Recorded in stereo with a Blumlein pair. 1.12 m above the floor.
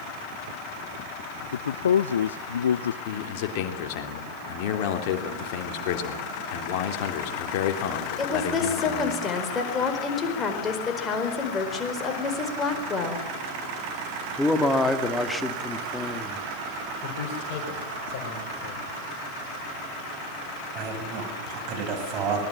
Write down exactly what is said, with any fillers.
The proposals you will defeat is a dangerous animal, a near relative of the famous grizzly, and wise hunters are very fond of It was this circumstance that brought into practice the talents and virtues of Missus Blackwell. Who am I that I should complain? I have not pocketed a farthing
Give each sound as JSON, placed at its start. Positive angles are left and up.
{"t": 1.5, "sound": "a man speaking", "azimuth_deg": 65, "distance_m": 0.6}
{"t": 3.0, "sound": "a man speaking", "azimuth_deg": 45, "distance_m": 3.0}
{"t": 8.2, "sound": "a woman speaking", "azimuth_deg": 20, "distance_m": 4.5}
{"t": 14.4, "sound": "a man speaking", "azimuth_deg": 5, "distance_m": 2.0}
{"t": 17.0, "sound": "a man speaking", "azimuth_deg": 45, "distance_m": 4.5}
{"t": 20.8, "sound": "a man speaking", "azimuth_deg": -35, "distance_m": 6.0}